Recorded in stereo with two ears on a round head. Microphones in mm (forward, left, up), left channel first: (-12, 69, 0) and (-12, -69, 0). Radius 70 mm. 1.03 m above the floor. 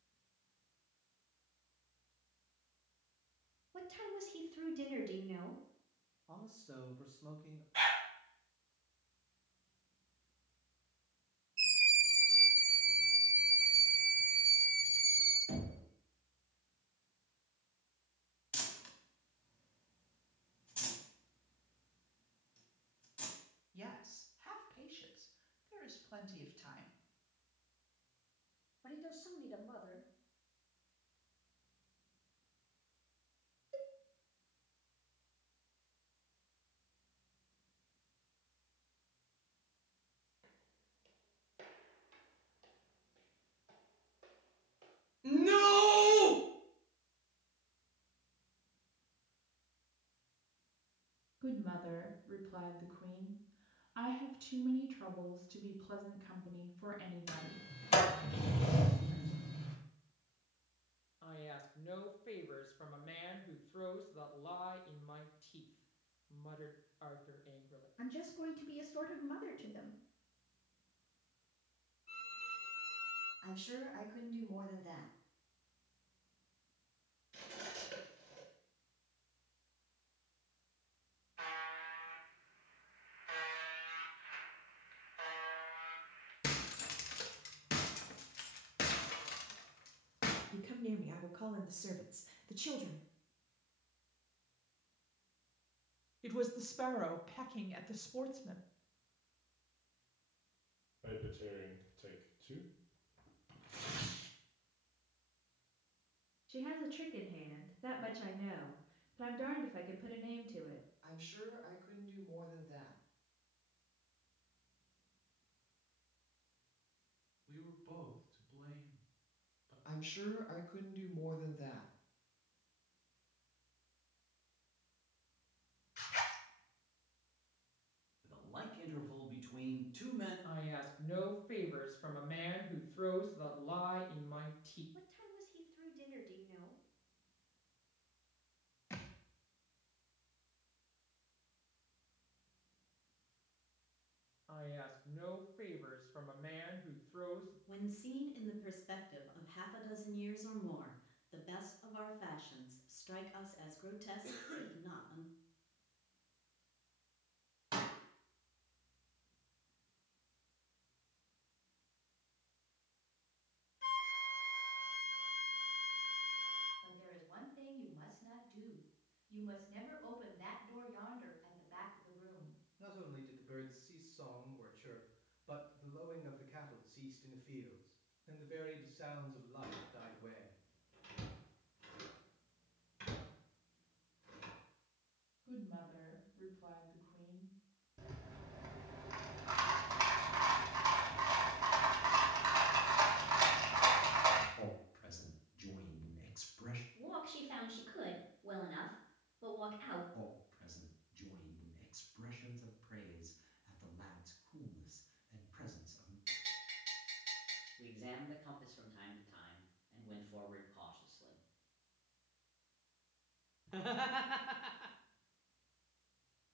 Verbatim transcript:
What time was he through dinner, do you know? On a stove or smoking. Yes, have patience. There is plenty of time. But he does so need a mother. No! "Good mother," replied the queen, "I have too many troubles to be pleasant company for anybody." I ask no favors from a man who throws that lie in my teeth," muttered Arthur angrily. I'm just going to be a sort of mother to them. I'm sure I couldn't do more than that. You come near me, I will call in the servants. The children. It was the sparrow pecking at the sportsman. Puppeteering, take two. She has a trick in hand, that much I know, but I'm darned if I could put a name to it. I'm sure I couldn't do more than that. We were both to blame, but I'm sure I couldn't do more than that. The like interval between two men. I ask no favors from a man who throws that lie in my teeth. What time was he through dinner, do you know? I ask no favors from a man who throws. When seen in the perspective of half a dozen years or more, the best of our fashions strike us as grotesque, if not un- But there is one thing you must not do. You must never open that door yonder at the back of the room. Not only did the birds cease song or chirp, but the lowing of the cattle ceased in the fields, and the varied sounds of life died away. "Good mother," replied the queen. All present joined in expression. Walk she found she could, well enough, but walk out. All present joined in expressions of praise at the lad's coolness and presence of. We examined the compass from time to time and went forward cautiously.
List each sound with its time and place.
3.7 s a woman speaking: 40° right (ahead or behind), 1.5 m
6.3 s a man speaking: 5° right (ahead or behind), 0.7 m
7.7 s a dog barking: 45° right (ahead or behind), 2.5 m
11.6 s a scream: 65° right (ahead or behind), 2 m
15.5 s knocking: 75° right (ahead or behind), 3 m
18.5 s crumpling: 10° left (ahead or behind), 1.1 m
23.7 s a woman speaking: 15° right (ahead or behind), 1.3 m
28.8 s a man speaking: 15° left (ahead or behind), 1.0 m
33.7 s a cowbell: 40° right (ahead or behind), 1.3 m
40.4 s footsteps: 25° right (ahead or behind), 1.3 m; by 45.0 s 55° right (ahead or behind), 3.5 m
45.2 s a shout: 70° right (ahead or behind), 3 m
51.4 s a woman speaking: 80° right, 1.8 m
57.3 s a sliding door: 40° left (ahead or behind), 1.0 m
61.2 s a woman speaking: 40° left (ahead or behind), 0.8 m
68.0 s a woman speaking: 55° left (ahead or behind), 0.7 m
72.1 s a violin: 50° left (ahead or behind), 0.8 m
73.4 s a woman speaking: 70° right (ahead or behind), 1.5 m
77.3 s cutlery clinking: 80° right, 3 m
81.4 s a buzzer: 70° right (ahead or behind), 1.9 m
86.4 s breaking glass: 70° left (ahead or behind), 0.7 m
90.5 s a woman speaking: 30° right (ahead or behind), 0.6 m
96.2 s a woman speaking: centre (ahead or behind), 0.6 m
101.0 s tearing paper: 45° right (ahead or behind), 2.5 m
106.5 s a woman speaking: 35° right (ahead or behind), 1.1 m
111.0 s a woman speaking: 75° right (ahead or behind), 2.5 m
117.5 s a woman speaking: 75° right (ahead or behind), 2.0 m
119.8 s a woman speaking: 55° left (ahead or behind), 0.8 m
126.0 s a zipper: 60° left (ahead or behind), 1.6 m
128.2 s a man speaking: 40° right (ahead or behind), 1.9 m
130.4 s a woman speaking: 45° left (ahead or behind), 1.2 m
134.9 s a woman speaking: 70° right (ahead or behind), 1.4 m
138.9 s a thud: 15° left (ahead or behind), 0.6 m
144.5 s a woman speaking: 5° left (ahead or behind), 0.7 m
147.7 s a woman speaking: 50° left (ahead or behind), 1.1 m
154.2 s a cough: 60° right (ahead or behind), 3 m
157.7 s a pop: 30° right (ahead or behind), 1.1 m
163.8 s a flute: 50° left (ahead or behind), 1.2 m
166.8 s a woman speaking: 70° right (ahead or behind), 2.5 m
172.8 s a man speaking: 65° right (ahead or behind), 1.4 m
179.6 s a door slam: 65° right (ahead or behind), 3 m
185.4 s a woman speaking: 65° right (ahead or behind), 2.5 m
188.0 s a rattle: 25° right (ahead or behind), 0.7 m
194.6 s a man speaking: 70° left (ahead or behind), 1.1 m
196.9 s a woman speaking: 45° right (ahead or behind), 1.7 m
200.1 s a man speaking: 70° right (ahead or behind), 2 m
206.3 s a bell: 50° right (ahead or behind), 3 m
207.8 s a man speaking: 35° right (ahead or behind), 1.7 m
213.7 s laughter: 5° right (ahead or behind), 0.8 m